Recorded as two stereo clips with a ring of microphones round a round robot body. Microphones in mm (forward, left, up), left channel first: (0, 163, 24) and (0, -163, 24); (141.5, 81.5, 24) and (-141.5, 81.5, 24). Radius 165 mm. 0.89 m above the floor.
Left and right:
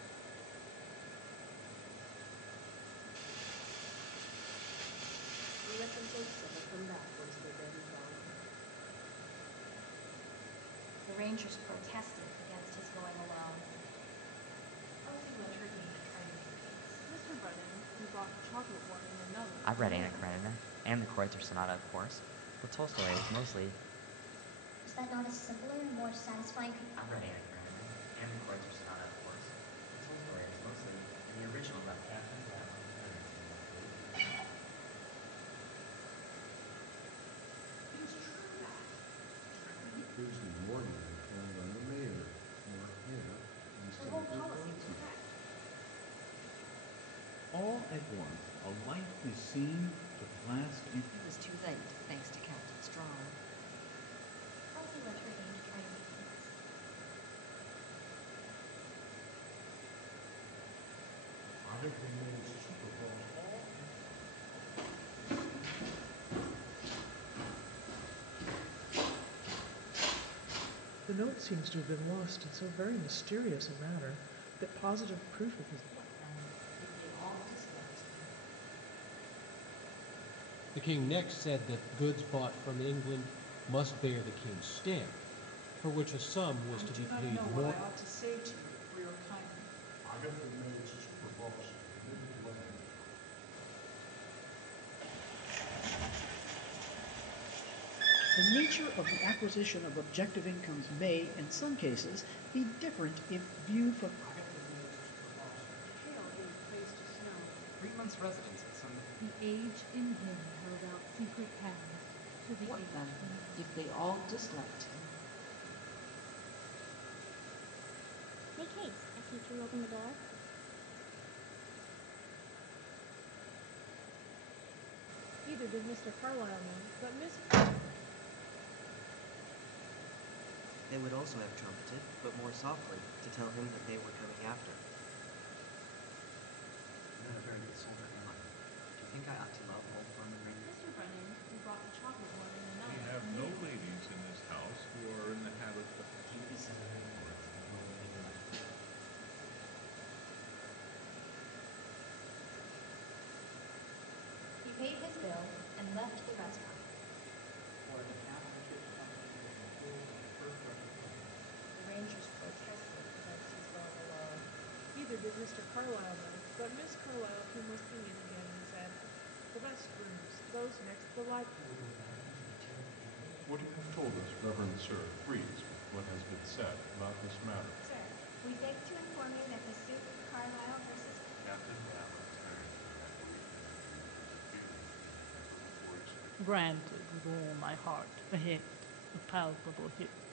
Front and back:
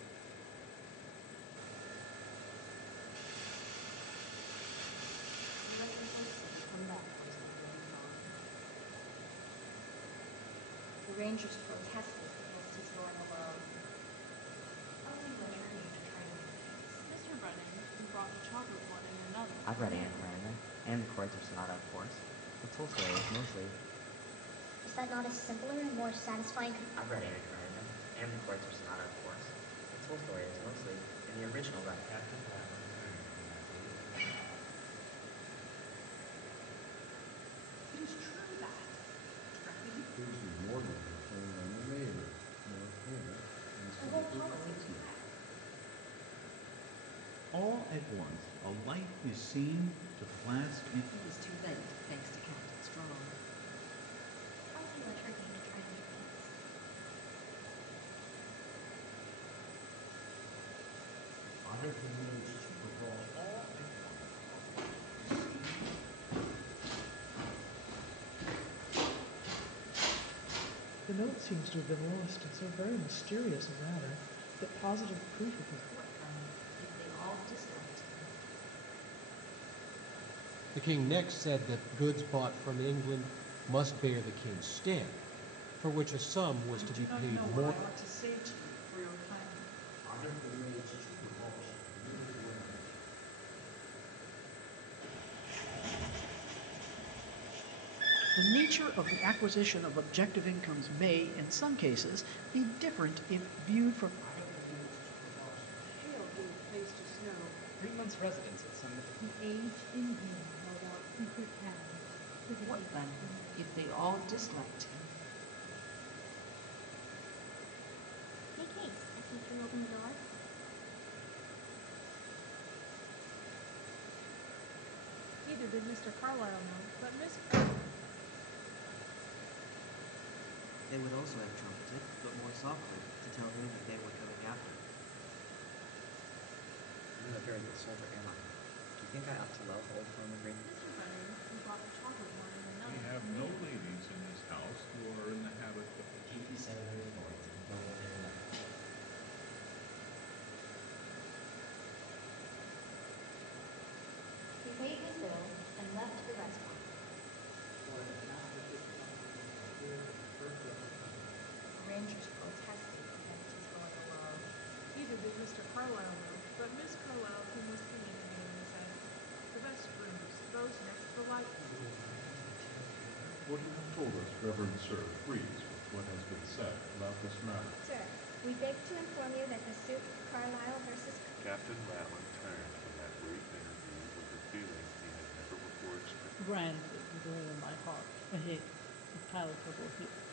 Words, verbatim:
We reckon folks ever come back once we're dead and gone. The Rangers protested against his going alone. Elsie went her knee to try to make peace. Mister Redding, who brought the chocolate one in another. I've read Anna Karenina and the Kreutzer Sonata, of course, but Tolstoy mostly. Is that not a simpler and more satisfying? I've read Anna Karenina and the Kreutzer Sonata, of course, but Tolstoy is mostly in the original by Catherine Brown. It is true that Tuesday morning they turned on the mayor, Mark Hannah, and Senator Conklin. All at once, a light is seen to flash in. It was too late, thanks to Captain Strong. Elsie went her knee to try to make peace. I reckon the old super brought all at once. The note seems to have been lost in so very mysterious a manner that positive proof of his what planet did they all disloyal to him? The king next said that goods bought from England must bear the king's stamp, for which a sum was I to be paid know more. What I ought to say to you for your kindness. I reckon the old super boss in his land. The nature of the acquisition of objective incomes may, in some cases, be different if viewed from. I reckon the old super boss. Hail gave place to snow. Three months' residence at some. The age in him held out secret hands to the what planet if they all disliked him? Make haste, as he threw open the door. Neither did Mister Carlyle know, but Miss. They would also have trumpeted, but more softly, to tell him that they were coming after. I'm not a very good soldier, am I? Do you think I ought to love old Norman Ring? Mister Redding, who brought the chocolate one in another. We have no ladies in this house who are in the habit of. Keep the senator informed until they are left. He paid his bill and left the restaurant. While the half the ship's company adhered to the Kirk-Russell plan. The Rangers protested against his going alone. Neither did Mister Carlyle know, but Miss Carlyle came whisking in again and said, "The best rooms, those next to the library." We'll go back into the terrible jungle. What you have told us, Reverend Sir, agrees with what has been said about this matter. Sir, we beg to inform you that the suit Carlyle versus. Captain Rattlin turned from that brief interview with a feeling he had never before experienced. Granted, with all my heart, a hit, a palpable hit.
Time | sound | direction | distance
3.1 | crumpling | 135° right | 2 m
5.7 | a woman speaking | 35° right | 2 m
11.1 | a woman speaking | 115° right | 2.5 m
15.0 | a woman speaking | 145° right | 8 m
17.1 | a woman speaking | 170° right | 1.1 m
19.6 | a man speaking | 80° right | 0.6 m
22.9 | a splash | 165° left | 4 m
24.9 | a woman speaking | 95° left | 2 m
26.9 | a man speaking | 135° left | 4.5 m
32.0 | a man speaking | 160° right | 5.5 m
34.1 | a guitar | 115° right | 3 m
37.9 | a woman speaking | 140° left | 8.5 m
40.2 | a man speaking | 120° right | 1.5 m
44.0 | a woman speaking | straight behind | 5 m
47.5 | a man speaking | 150° left | 1.0 m
51.1 | a woman speaking | 55° right | 1.5 m
54.7 | a woman speaking | 165° right | 3 m
61.6 | a man speaking | 135° right | 3 m
63.4 | a man speaking | 145° left | 3.5 m
64.8 | footsteps | 155° right | 8 m
71.1 | a woman speaking | 50° right | 0.8 m
75.9 | a woman speaking | 150° left | 9 m
80.8 | a man speaking | 130° left | 0.8 m
86.7 | a woman speaking | 130° right | 2.5 m
90.0 | a man speaking | 115° right | 7 m
95.0 | a bird | 110° right | 1.4 m
98.4 | a man speaking | 160° left | 0.8 m
104.2 | a man speaking | straight behind | 6.5 m
105.8 | a woman speaking | 130° left | 2.5 m
107.8 | a man speaking | 60° left | 1.5 m
109.2 | a woman speaking | 120° right | 0.7 m
112.7 | a woman speaking | 165° left | 1.5 m
118.6 | a woman speaking | 25° right | 0.7 m
125.5 | a woman speaking | 160° right | 0.6 m
127.5 | a door slam | 115° right | 0.6 m
130.9 | a man speaking | 50° right | 1.1 m
137.2 | a man speaking | 130° left | 1.8 m
140.6 | a woman speaking | 130° right | 1.7 m
142.8 | a man speaking | 45° right | 1.1 m
146.3 | a man speaking | 125° left | 8.5 m
148.5 | a snare drum | 25° right | 2.5 m
154.6 | a woman speaking | 100° right | 4 m
157.9 | a man speaking | 115° right | 2 m
161.8 | a woman speaking | 15° left | 1.3 m
164.9 | a woman speaking | 25° right | 1.3 m
171.6 | a man speaking | 165° right | 6.5 m
173.5 | a man speaking | 105° right | 2 m
177.8 | a woman speaking | 130° left | 1.7 m
181.4 | a man speaking | 95° left | 1.5 m
186.4 | a woman speaking | 70° right | 0.5 m